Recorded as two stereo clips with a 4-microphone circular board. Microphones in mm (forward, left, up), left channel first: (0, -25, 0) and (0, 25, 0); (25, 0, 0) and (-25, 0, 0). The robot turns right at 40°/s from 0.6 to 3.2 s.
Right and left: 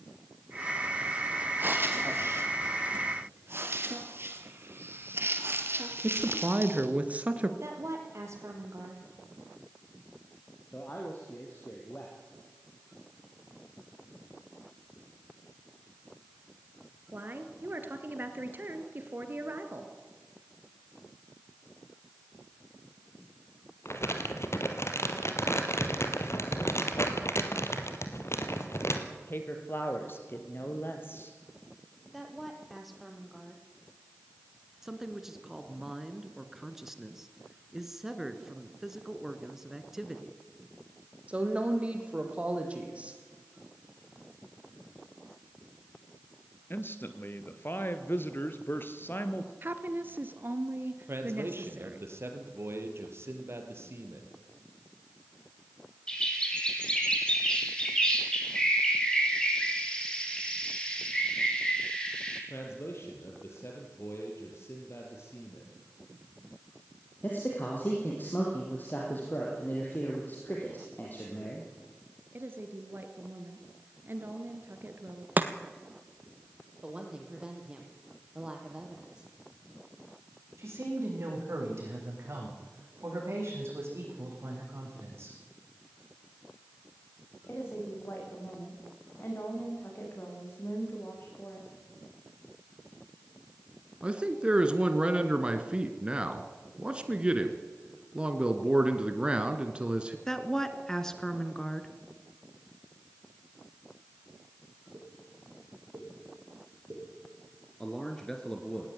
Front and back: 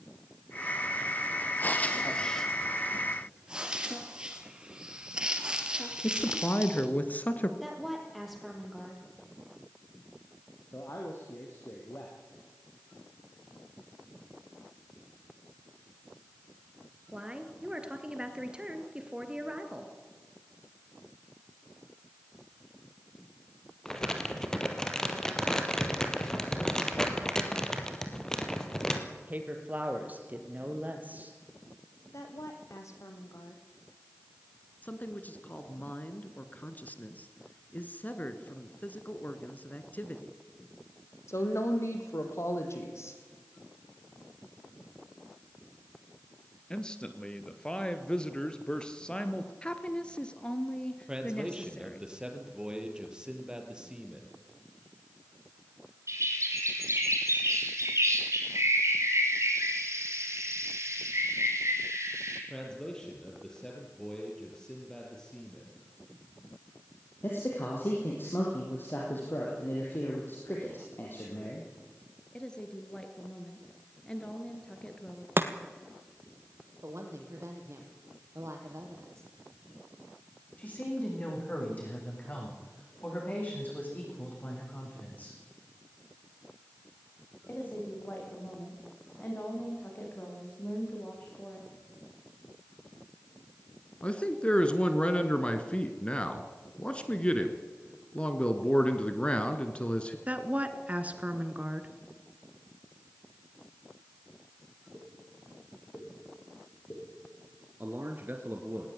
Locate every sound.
1.6 s breathing: 50° left, 2 m; by 6.9 s 115° left, 2 m
6.0 s a woman speaking: 45° left, 1.7 m
7.6 s a woman speaking: 95° left, 4.5 m
10.7 s a man speaking: 40° right, 3.5 m
17.1 s a woman speaking: 120° left, 2.5 m
23.9 s crumpling: 75° right, 2 m
29.1 s a woman speaking: 125° right, 3 m
32.1 s a woman speaking: straight ahead, 4 m
34.8 s a man speaking: 15° left, 1.7 m
41.3 s a woman speaking: 25° left, 3.5 m
46.7 s a man speaking: 65° right, 1.8 m
49.6 s a woman speaking: 65° left, 1.5 m
51.1 s a man speaking: 110° left, 3 m
56.1 s a bird: 160° right, 4 m
62.5 s a man speaking: 75° right, 3.5 m
67.2 s a man speaking: 40° right, 4 m
72.3 s a woman speaking: 70° left, 2.5 m
75.4 s chopping: 140° left, 1.3 m
76.8 s a woman speaking: 160° left, 4.5 m
80.6 s a woman speaking: 60° left, 9 m
87.5 s a woman speaking: 50° right, 8 m
94.0 s a man speaking: 45° left, 1.5 m
100.3 s a woman speaking: 160° right, 1.7 m
104.9 s a pop: 65° left, 9 m
107.8 s a man speaking: 160° right, 1.7 m